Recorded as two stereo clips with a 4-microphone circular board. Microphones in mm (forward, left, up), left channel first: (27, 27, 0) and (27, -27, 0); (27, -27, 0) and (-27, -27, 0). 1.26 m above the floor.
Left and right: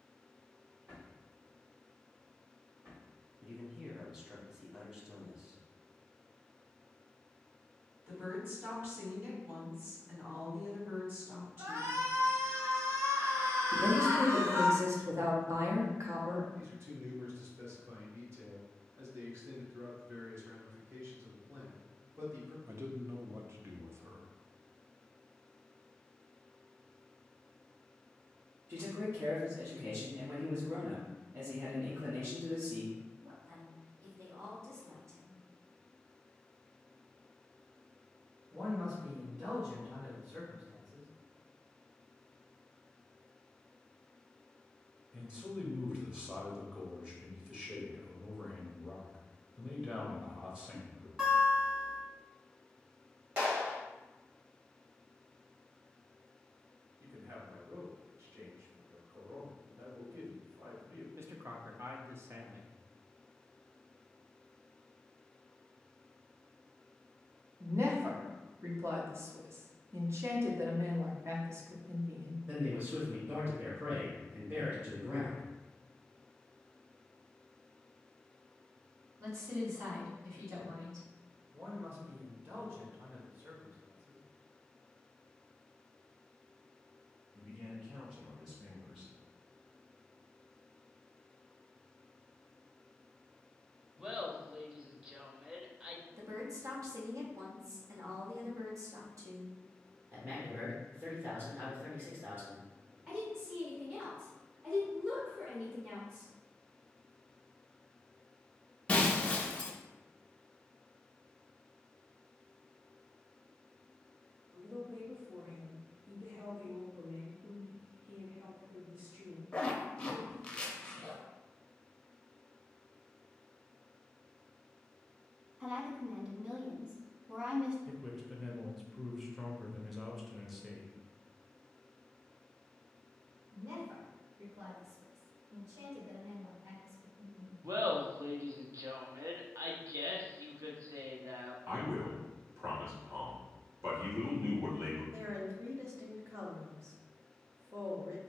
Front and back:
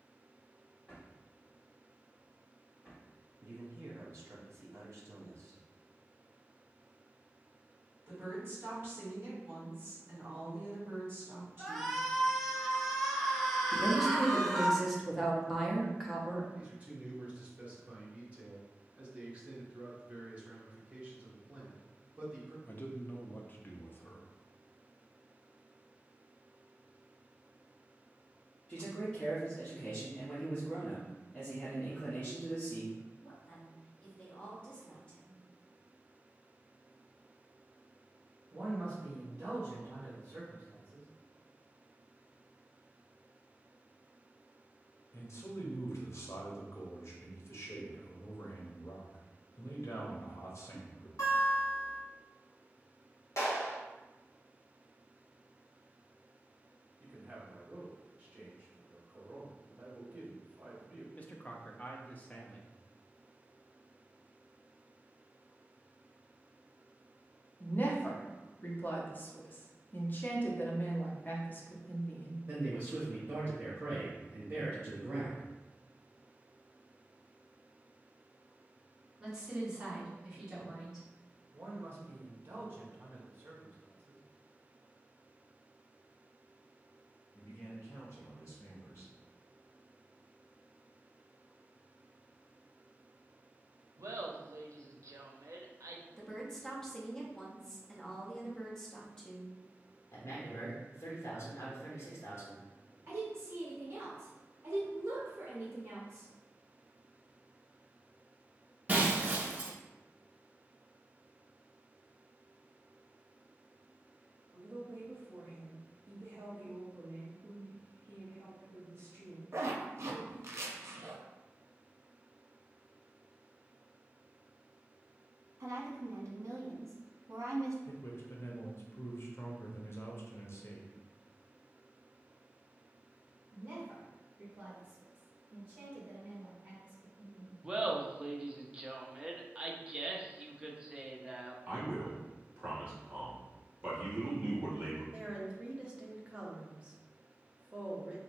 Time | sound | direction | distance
0.9 | a drawer | 80° right | 1.8 m
3.4 | a man speaking | 160° right | 0.9 m
8.1 | a woman speaking | 130° right | 1.8 m
11.6 | a shout | 90° right | 0.8 m
13.7 | a woman speaking | 90° right | 0.8 m
16.5 | a man speaking | 115° right | 1.0 m
22.7 | a man speaking | 55° right | 0.5 m
28.7 | a man speaking | 65° right | 1.0 m
33.2 | a woman speaking | 70° right | 1.4 m
38.5 | a man speaking | 120° right | 1.2 m
45.1 | a man speaking | 15° right | 0.9 m
51.2 | a guitar | 10° right | 1.2 m
53.4 | a clap | 30° right | 1.5 m
57.0 | a man speaking | 115° right | 1.1 m
61.1 | a man speaking | 60° right | 0.6 m
67.6 | a woman speaking | 55° right | 0.8 m
72.5 | a man speaking | 130° right | 1.3 m
79.2 | a woman speaking | 100° right | 1.8 m
81.5 | a man speaking | 130° right | 1.1 m
87.3 | a man speaking | 15° right | 1.2 m
94.0 | laughter | 160° right | 0.6 m
96.2 | a woman speaking | 80° right | 0.9 m
100.1 | a man speaking | 35° right | 1.0 m
103.1 | a woman speaking | 140° right | 0.8 m
108.9 | breaking glass | 145° left | 0.6 m
114.5 | a woman speaking | 140° right | 1.6 m
119.5 | a zipper | 160° left | 0.5 m
125.6 | a woman speaking | 155° right | 0.9 m
127.8 | a man speaking | straight ahead | 0.6 m
133.5 | a woman speaking | 120° right | 1.3 m
137.6 | laughter | 105° right | 0.6 m
141.7 | a man speaking | 115° right | 1.6 m
145.1 | a woman speaking | 110° right | 0.8 m